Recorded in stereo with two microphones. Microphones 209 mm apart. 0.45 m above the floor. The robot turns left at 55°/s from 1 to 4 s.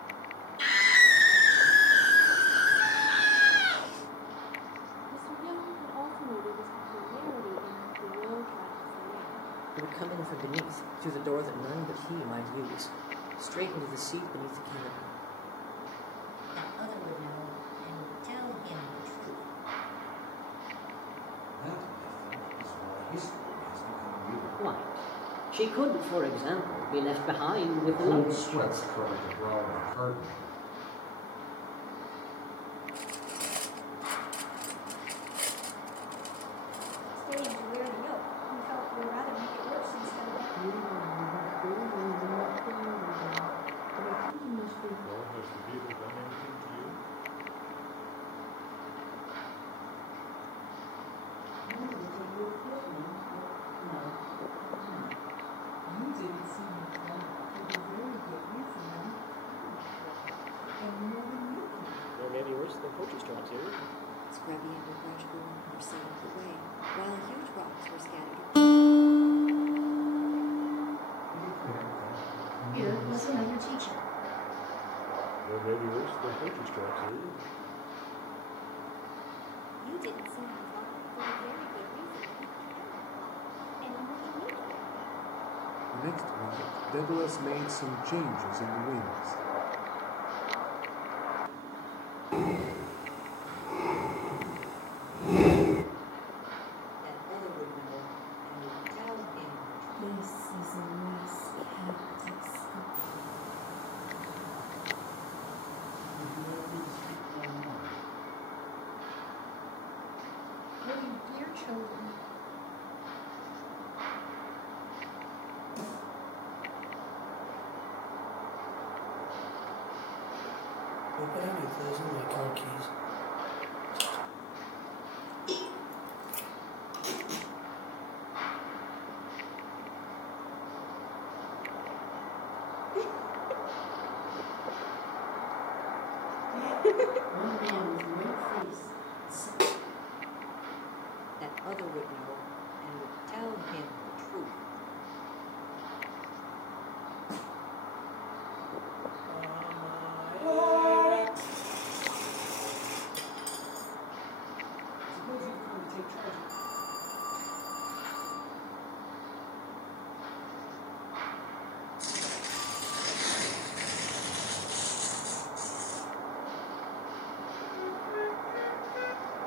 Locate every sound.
0.6 s a scream: 90° left, 3.5 m; by 3.9 s 70° right, 3.5 m
5.1 s a woman speaking: 25° right (ahead or behind), 0.9 m
9.8 s a man speaking: 15° right (ahead or behind), 1.2 m
16.6 s a woman speaking: 60° right (ahead or behind), 3 m
21.6 s a man speaking: 50° left (ahead or behind), 7 m
24.6 s a man speaking: 5° right (ahead or behind), 1.4 m
27.9 s a man speaking: 25° left (ahead or behind), 6 m
33.0 s cutlery clinking: 40° right (ahead or behind), 0.9 m
37.2 s a woman speaking: 10° right (ahead or behind), 2.5 m
40.5 s a woman speaking: 25° right (ahead or behind), 1.3 m
45.0 s a man speaking: 5° left (ahead or behind), 1.0 m
51.6 s a woman speaking: 50° left (ahead or behind), 5.5 m
55.9 s a woman speaking: 55° left (ahead or behind), 8.5 m
62.1 s a man speaking: 30° right (ahead or behind), 1.0 m
64.3 s a woman speaking: 35° left (ahead or behind), 1.1 m
68.5 s a guitar: 20° left (ahead or behind), 1.0 m
71.3 s a man speaking: 45° left (ahead or behind), 6.5 m
72.7 s a woman speaking: 10° left (ahead or behind), 5.5 m
75.4 s a man speaking: 30° right (ahead or behind), 1.0 m
79.8 s a woman speaking: 25° left (ahead or behind), 1.4 m
85.9 s a man speaking: 15° right (ahead or behind), 1.0 m
92.3 s breathing: centre (ahead or behind), 0.9 m
97.0 s a woman speaking: 15° left (ahead or behind), 10 m
100.0 s a woman speaking: 60° left (ahead or behind), 5 m
102.9 s a hiss: 25° left (ahead or behind), 7 m
106.2 s a man speaking: 50° left (ahead or behind), 7 m
110.8 s a woman speaking: 50° right (ahead or behind), 2 m
115.8 s a snare drum: 15° left (ahead or behind), 10 m
121.2 s keys jangling: 30° right (ahead or behind), 1.6 m
125.5 s a cowbell: 5° right (ahead or behind), 6 m
126.9 s tape being pulled: 30° right (ahead or behind), 3 m
132.9 s laughter: 30° left (ahead or behind), 1.3 m
137.3 s a woman speaking: 60° right (ahead or behind), 5 m
139.6 s a snare drum: 55° right (ahead or behind), 1.3 m
141.4 s a woman speaking: centre (ahead or behind), 0.9 m
147.3 s a snare drum: 15° left (ahead or behind), 3 m
149.3 s singing: 30° right (ahead or behind), 0.9 m
151.4 s boiling: 15° right (ahead or behind), 5.5 m
153.1 s cutlery clinking: 70° right (ahead or behind), 0.8 m
155.1 s a man speaking: 10° left (ahead or behind), 7 m
156.5 s a phone ringing: 75° right (ahead or behind), 1.9 m
162.0 s tearing paper: 50° left (ahead or behind), 4 m
167.7 s a flute: 55° left (ahead or behind), 0.5 m